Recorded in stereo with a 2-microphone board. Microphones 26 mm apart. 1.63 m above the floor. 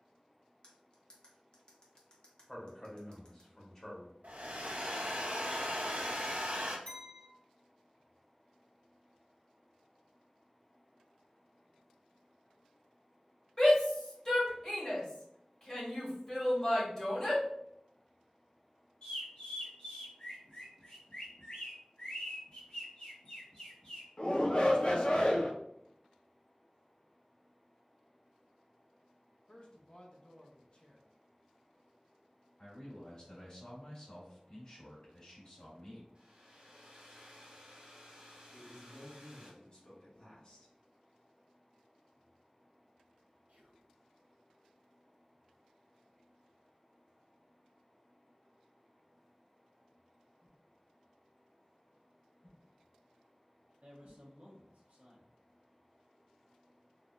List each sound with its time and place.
0.6 s cutlery clinking: 35° left (ahead or behind), 0.8 m
2.5 s a man speaking: 25° left (ahead or behind), 1.6 m
4.2 s a hair dryer: 70° right (ahead or behind), 0.7 m
6.9 s a clink: 50° left (ahead or behind), 1.9 m
13.6 s a shout: 25° left (ahead or behind), 1.8 m
19.0 s a bird: 40° left (ahead or behind), 1.4 m
24.2 s a shout: 45° left (ahead or behind), 0.6 m
29.5 s a man speaking: 40° left (ahead or behind), 0.6 m
32.6 s a man speaking: 40° left (ahead or behind), 2.0 m
36.1 s a hair dryer: 30° right (ahead or behind), 0.9 m
38.5 s a man speaking: 40° left (ahead or behind), 1.5 m
43.5 s whispering: 75° right (ahead or behind), 1.1 m
50.4 s a whoosh: 45° left (ahead or behind), 0.8 m
53.8 s a man speaking: 80° right, 0.7 m